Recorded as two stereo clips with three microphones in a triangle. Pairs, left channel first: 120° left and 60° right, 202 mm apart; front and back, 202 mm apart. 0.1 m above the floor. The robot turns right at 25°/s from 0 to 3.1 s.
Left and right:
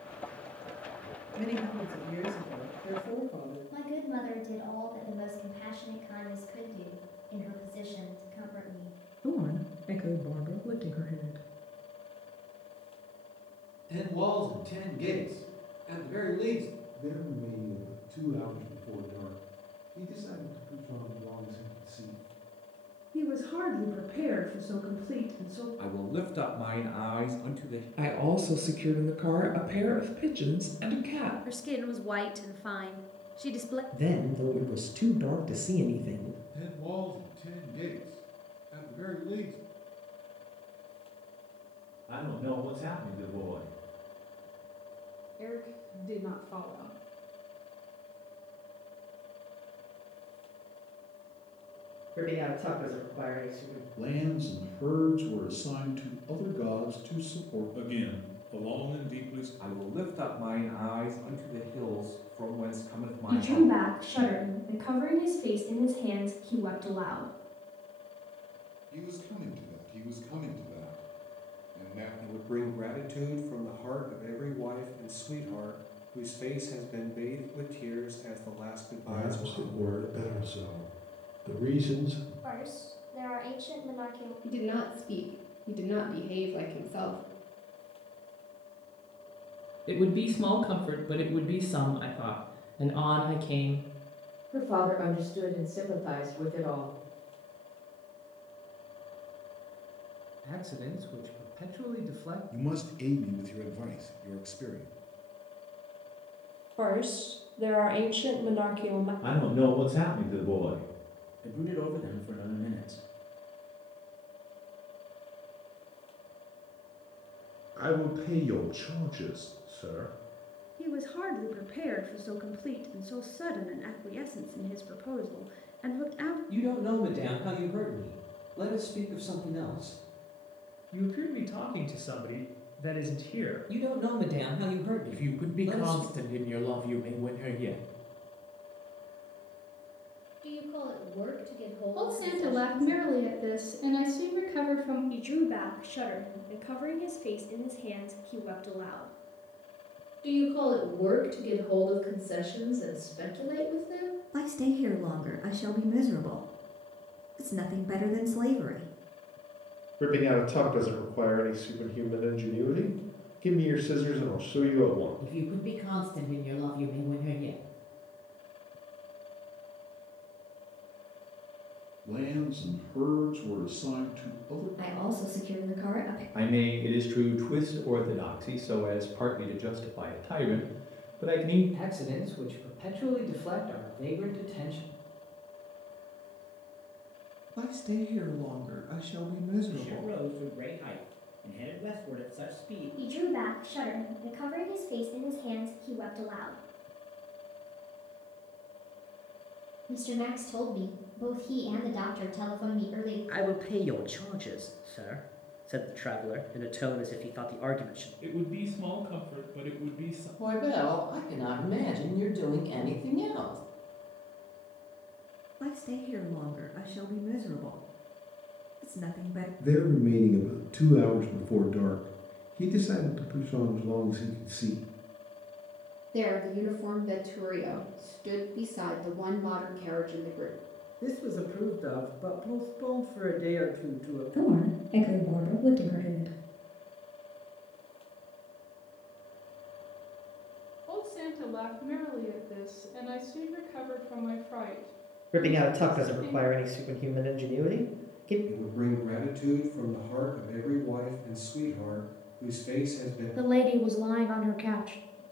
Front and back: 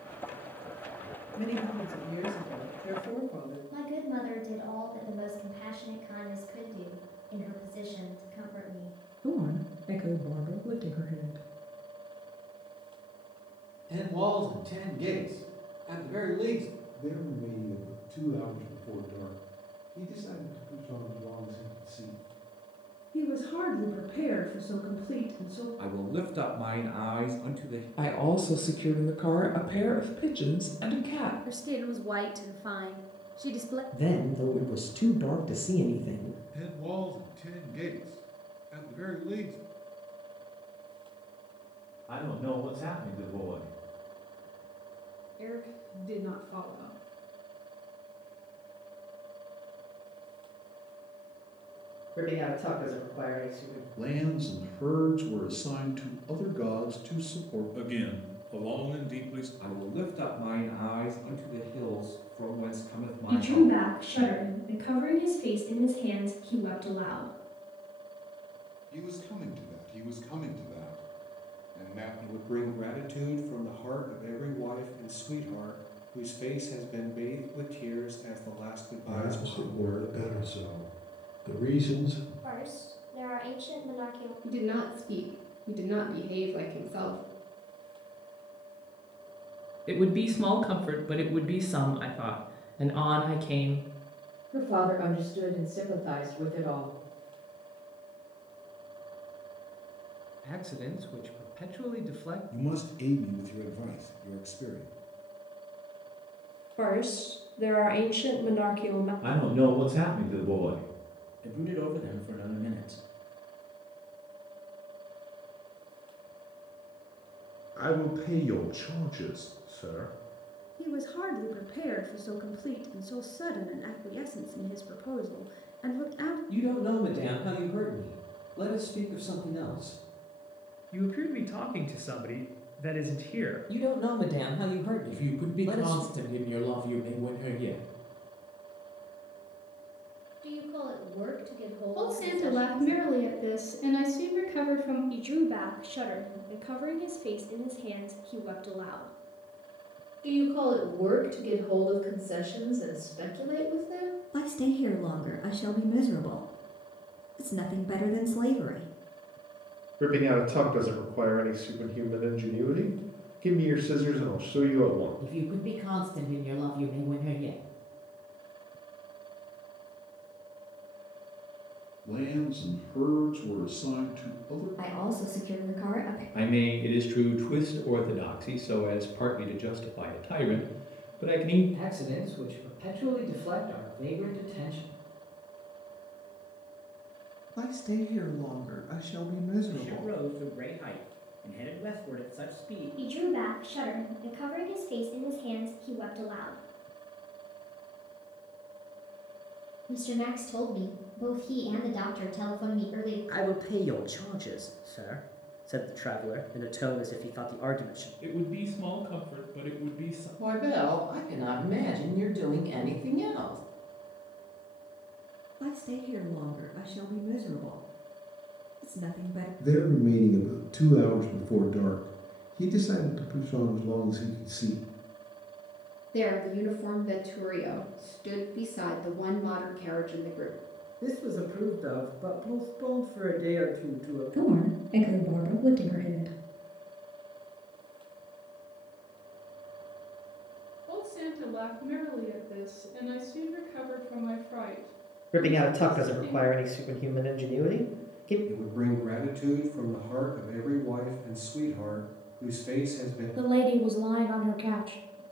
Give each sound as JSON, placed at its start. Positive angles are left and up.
{"t": 1.4, "sound": "a woman speaking", "azimuth_deg": 30, "distance_m": 2.0}
{"t": 3.7, "sound": "a woman speaking", "azimuth_deg": 150, "distance_m": 4.0}
{"t": 9.2, "sound": "a woman speaking", "azimuth_deg": -170, "distance_m": 1.3}
{"t": 13.9, "sound": "a man speaking", "azimuth_deg": 120, "distance_m": 4.0}
{"t": 17.0, "sound": "a man speaking", "azimuth_deg": -75, "distance_m": 5.0}
{"t": 23.1, "sound": "a woman speaking", "azimuth_deg": 0, "distance_m": 1.5}
{"t": 25.8, "sound": "a man speaking", "azimuth_deg": 150, "distance_m": 1.4}
{"t": 28.0, "sound": "a woman speaking", "azimuth_deg": -60, "distance_m": 1.9}
{"t": 31.4, "sound": "a woman speaking", "azimuth_deg": -155, "distance_m": 1.1}
{"t": 33.9, "sound": "a man speaking", "azimuth_deg": -45, "distance_m": 1.9}
{"t": 36.5, "sound": "a man speaking", "azimuth_deg": 90, "distance_m": 1.6}
{"t": 42.1, "sound": "a man speaking", "azimuth_deg": -85, "distance_m": 3.5}
{"t": 45.4, "sound": "a woman speaking", "azimuth_deg": -170, "distance_m": 3.0}
{"t": 52.2, "sound": "a man speaking", "azimuth_deg": -50, "distance_m": 2.5}
{"t": 54.0, "sound": "a man speaking", "azimuth_deg": 85, "distance_m": 2.0}
{"t": 57.7, "sound": "a man speaking", "azimuth_deg": 90, "distance_m": 2.0}
{"t": 59.6, "sound": "a man speaking", "azimuth_deg": 15, "distance_m": 3.0}
{"t": 63.3, "sound": "a woman speaking", "azimuth_deg": 10, "distance_m": 4.5}
{"t": 68.9, "sound": "a man speaking", "azimuth_deg": -85, "distance_m": 2.5}
{"t": 72.2, "sound": "a man speaking", "azimuth_deg": 45, "distance_m": 2.0}
{"t": 79.1, "sound": "a man speaking", "azimuth_deg": -10, "distance_m": 2.5}
{"t": 82.4, "sound": "a woman speaking", "azimuth_deg": -130, "distance_m": 3.0}
{"t": 84.4, "sound": "a woman speaking", "azimuth_deg": 160, "distance_m": 2.5}
{"t": 89.9, "sound": "a woman speaking", "azimuth_deg": 95, "distance_m": 1.3}
{"t": 94.5, "sound": "a woman speaking", "azimuth_deg": -150, "distance_m": 4.0}
{"t": 100.4, "sound": "a man speaking", "azimuth_deg": -80, "distance_m": 1.3}
{"t": 102.5, "sound": "a man speaking", "azimuth_deg": 35, "distance_m": 1.5}
{"t": 106.8, "sound": "a woman speaking", "azimuth_deg": -5, "distance_m": 1.8}
{"t": 109.2, "sound": "a man speaking", "azimuth_deg": 180, "distance_m": 2.0}
{"t": 111.4, "sound": "a man speaking", "azimuth_deg": -175, "distance_m": 2.5}
{"t": 117.8, "sound": "a man speaking", "azimuth_deg": -35, "distance_m": 1.1}
{"t": 120.8, "sound": "a woman speaking", "azimuth_deg": 45, "distance_m": 1.2}
{"t": 126.5, "sound": "a man speaking", "azimuth_deg": 40, "distance_m": 2.5}
{"t": 130.9, "sound": "a man speaking", "azimuth_deg": 75, "distance_m": 1.5}
{"t": 133.7, "sound": "a man speaking", "azimuth_deg": -65, "distance_m": 2.0}
{"t": 135.1, "sound": "a woman speaking", "azimuth_deg": 45, "distance_m": 1.8}
{"t": 140.4, "sound": "a woman speaking", "azimuth_deg": 160, "distance_m": 3.5}
{"t": 141.9, "sound": "a woman speaking", "azimuth_deg": -15, "distance_m": 2.0}
{"t": 145.1, "sound": "a woman speaking", "azimuth_deg": 140, "distance_m": 1.4}
{"t": 150.2, "sound": "a woman speaking", "azimuth_deg": 140, "distance_m": 4.0}
{"t": 154.3, "sound": "a woman speaking", "azimuth_deg": -15, "distance_m": 1.1}
{"t": 160.0, "sound": "a man speaking", "azimuth_deg": 160, "distance_m": 2.5}
{"t": 165.2, "sound": "a woman speaking", "azimuth_deg": 140, "distance_m": 1.8}
{"t": 172.1, "sound": "a man speaking", "azimuth_deg": -30, "distance_m": 2.5}
{"t": 174.8, "sound": "a woman speaking", "azimuth_deg": -75, "distance_m": 3.0}
{"t": 176.3, "sound": "a man speaking", "azimuth_deg": 5, "distance_m": 2.0}
{"t": 181.7, "sound": "a man speaking", "azimuth_deg": -150, "distance_m": 4.0}
{"t": 187.6, "sound": "a woman speaking", "azimuth_deg": -45, "distance_m": 1.7}
{"t": 189.7, "sound": "a man speaking", "azimuth_deg": -75, "distance_m": 2.0}
{"t": 193.0, "sound": "a woman speaking", "azimuth_deg": -130, "distance_m": 2.5}
{"t": 199.9, "sound": "a woman speaking", "azimuth_deg": 55, "distance_m": 3.0}
{"t": 203.3, "sound": "a man speaking", "azimuth_deg": 45, "distance_m": 1.1}
{"t": 208.2, "sound": "a woman speaking", "azimuth_deg": -30, "distance_m": 1.7}
{"t": 210.4, "sound": "a woman speaking", "azimuth_deg": 180, "distance_m": 3.5}
{"t": 215.6, "sound": "a woman speaking", "azimuth_deg": -170, "distance_m": 1.3}
{"t": 219.6, "sound": "a man speaking", "azimuth_deg": 50, "distance_m": 1.8}
{"t": 226.1, "sound": "a woman speaking", "azimuth_deg": -20, "distance_m": 3.5}
{"t": 231.0, "sound": "a man speaking", "azimuth_deg": 160, "distance_m": 1.8}
{"t": 234.3, "sound": "a woman speaking", "azimuth_deg": 170, "distance_m": 2.5}
{"t": 240.9, "sound": "a woman speaking", "azimuth_deg": -155, "distance_m": 3.5}
{"t": 245.3, "sound": "a man speaking", "azimuth_deg": -30, "distance_m": 1.8}
{"t": 248.5, "sound": "a man speaking", "azimuth_deg": 105, "distance_m": 2.5}
{"t": 253.4, "sound": "a woman speaking", "azimuth_deg": -140, "distance_m": 1.6}